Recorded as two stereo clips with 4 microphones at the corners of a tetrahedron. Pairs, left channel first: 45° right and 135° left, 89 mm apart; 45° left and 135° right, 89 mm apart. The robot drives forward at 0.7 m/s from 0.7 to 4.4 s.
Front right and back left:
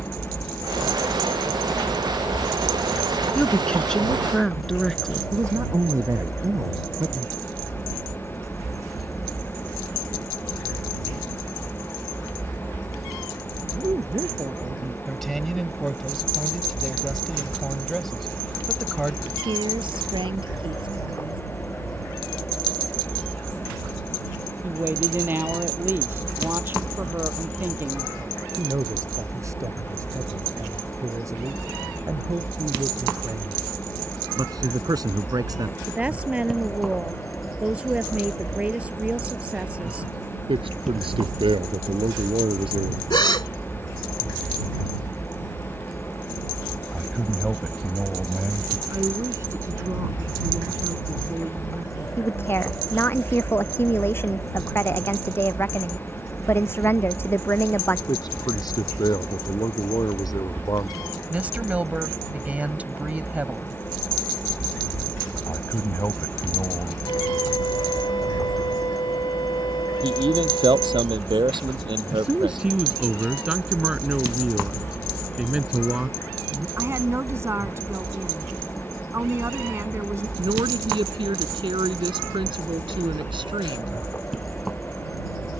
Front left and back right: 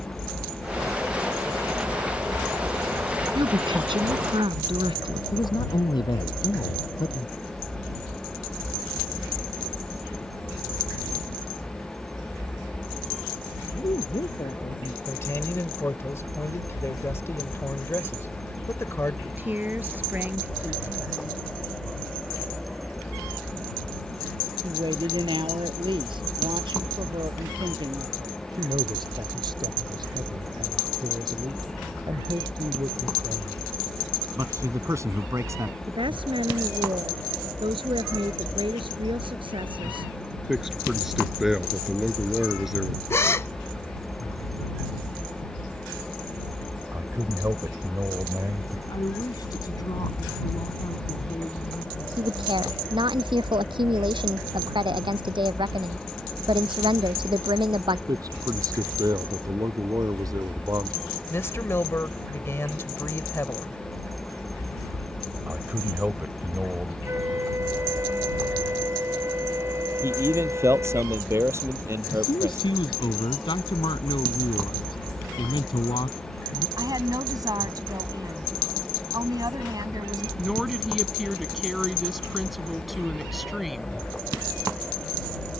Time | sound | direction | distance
3.4 | a woman speaking | 120° right | ?
5.3 | a man speaking | 80° left | ?
13.8 | a woman speaking | 80° left | ?
15.1 | a man speaking | 40° left | ?
19.2 | a woman speaking | 155° left | ?
24.6 | a woman speaking | 160° right | ?
28.5 | a man speaking | 170° right | ?
34.4 | a man speaking | 175° left | ?
35.9 | a woman speaking | 150° right | ?
40.5 | a man speaking | 140° left | ?
43.1 | a gasp | 15° right | ?
46.9 | a man speaking | 140° right | ?
48.9 | a woman speaking | 80° left | ?
52.2 | a woman speaking | 110° right | ?
58.1 | a man speaking | 90° right | ?
61.3 | a woman speaking | 75° left | ?
65.5 | a man speaking | 75° right | ?
67.0 | a flute | 75° right | ?
70.0 | a man speaking | 165° left | ?
72.1 | a man speaking | 55° left | ?
76.8 | a woman speaking | 170° right | ?
80.4 | a woman speaking | 135° left | ?